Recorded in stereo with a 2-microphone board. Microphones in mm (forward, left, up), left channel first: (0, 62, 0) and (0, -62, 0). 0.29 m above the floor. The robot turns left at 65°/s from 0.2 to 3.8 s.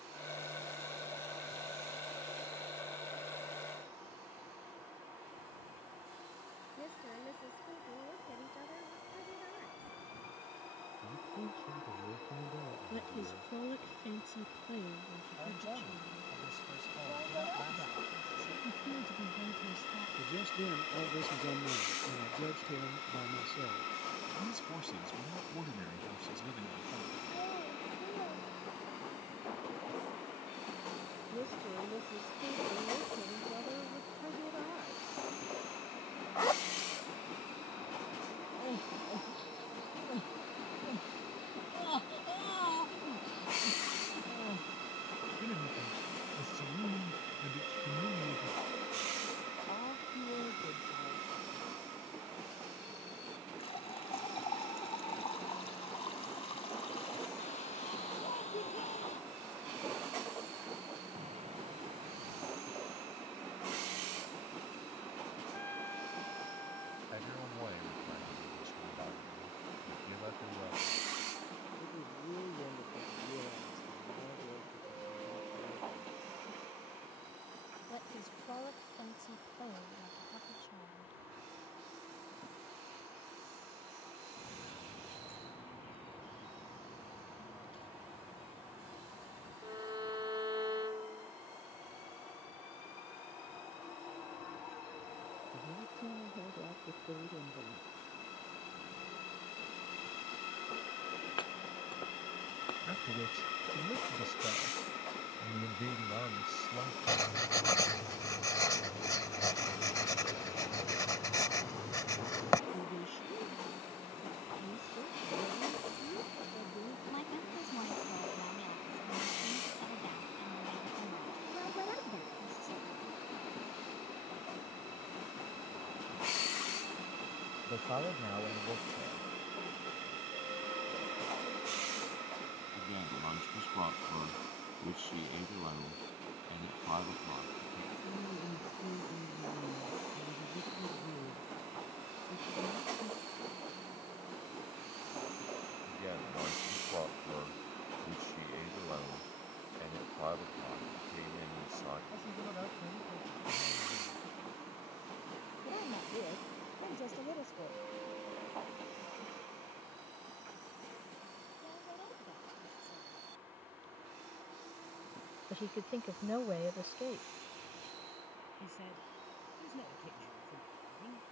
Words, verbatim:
Mister and Missus Clinton looked at each other with puzzled eyes. I think something lurking about. Let his frolic fancy play over the literature of this first poem. Well, what of that? He feared to be very to his thought. But just then, all this was unknown, and I judged him by myself. These horses were not ordinary horses living on the farm. Mister and Missus Clinton looked at each other with puzzled eyes. Oh, oh, oh, oh, oh, oh. Innocent, the serene, and its humiliated. Off you are, good boy. Have your own way, replied the Englishman doggedly. You left her welcome. It was really wonderful to realize how my work had been made for me. Let his frolic fancy play like a happy child. Every time I held out the third envelope. After which, he lifted the spell, and the invading army slunk back. Edition? Research volume two? Micah, this morning strolled around the office and when things had settled down, Emily made up her mind. Well, what of that, Missus O'Brien? They followed now in the wolf trail. Again, lunch was brought for, which she ate alone, and at five o'clock she took. Somewhere in the still air of the room, there was a whispered word. They could not speak. Again, lunch was brought for, which she ate alone, and at five o'clock he came in and sought. I see them about twenty pages behind the word. But I'm not big. I'm just a little square. Well, what of that, Missus O'Brien? But he could think of no way of escape. He said, there's no occasion for grumbling.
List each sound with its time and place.
6.8 s a woman speaking: 15° left (ahead or behind)
11.0 s a man speaking: 40° left (ahead or behind)
12.9 s a woman speaking: 75° left (ahead or behind)
15.4 s a man speaking: centre (ahead or behind)
17.1 s a woman speaking: 35° right (ahead or behind)
18.6 s a woman speaking: 35° left (ahead or behind)
20.2 s a man speaking: 50° left (ahead or behind)
24.3 s a man speaking: 5° right (ahead or behind)
27.2 s a child speaking: 75° left (ahead or behind)
31.3 s a woman speaking: 20° right (ahead or behind)
36.4 s a zipper: 30° left (ahead or behind)
38.6 s crying: 45° left (ahead or behind)
45.4 s a man speaking: centre (ahead or behind)
49.7 s a woman speaking: 80° left
53.6 s a running tap: 55° left (ahead or behind)
57.4 s a scream: 75° left (ahead or behind)
61.1 s an explosion: 60° right (ahead or behind)
65.5 s a trumpet: 20° left (ahead or behind)
67.1 s a man speaking: 35° right (ahead or behind)
71.8 s a man speaking: 35° left (ahead or behind)
77.9 s a woman speaking: 35° left (ahead or behind)
84.4 s footsteps: 45° left (ahead or behind); by 89.5 s 50° left (ahead or behind)
89.6 s a violin: 35° right (ahead or behind)
95.5 s a woman speaking: 5° left (ahead or behind)
101.4 s chopping: 40° left (ahead or behind)
102.9 s a man speaking: 5° left (ahead or behind)
107.1 s writing: 30° left (ahead or behind)
112.7 s a woman speaking: 75° left (ahead or behind)
117.1 s a woman speaking: 60° left (ahead or behind)
121.5 s a woman speaking: 30° left (ahead or behind)
127.7 s a man speaking: 35° right (ahead or behind)
132.8 s a man speaking: 60° right (ahead or behind)
137.9 s a woman speaking: 65° left (ahead or behind)
145.9 s a man speaking: 25° right (ahead or behind)
152.1 s a man speaking: 5° right (ahead or behind)
155.7 s a woman speaking: 65° left (ahead or behind)
161.6 s a woman speaking: 45° left (ahead or behind)
165.5 s a woman speaking: 15° right (ahead or behind)
168.6 s a man speaking: 65° left (ahead or behind)